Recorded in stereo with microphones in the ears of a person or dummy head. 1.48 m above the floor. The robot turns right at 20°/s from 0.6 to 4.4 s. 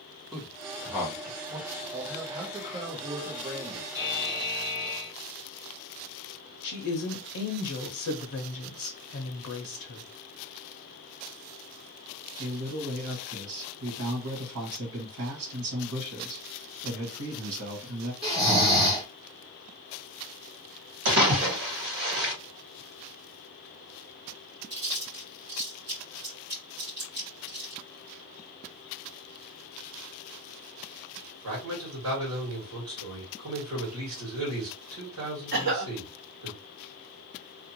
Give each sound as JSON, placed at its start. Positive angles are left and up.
{"t": 0.3, "sound": "a man speaking", "side_deg": 5, "distance_m": 1.5}
{"t": 1.9, "sound": "a man speaking", "azimuth_deg": -175, "distance_m": 1.2}
{"t": 3.9, "sound": "a buzzer", "side_deg": -15, "distance_m": 1.1}
{"t": 6.6, "sound": "a woman speaking", "side_deg": 65, "distance_m": 0.8}
{"t": 12.4, "sound": "a man speaking", "side_deg": -80, "distance_m": 1.8}
{"t": 18.2, "sound": "snoring", "side_deg": -25, "distance_m": 1.1}
{"t": 21.1, "sound": "a splash", "side_deg": -80, "distance_m": 2.5}
{"t": 24.7, "sound": "chewing", "side_deg": -30, "distance_m": 2.0}
{"t": 31.4, "sound": "a man speaking", "side_deg": -75, "distance_m": 2.0}
{"t": 35.5, "sound": "a cough", "side_deg": -60, "distance_m": 1.7}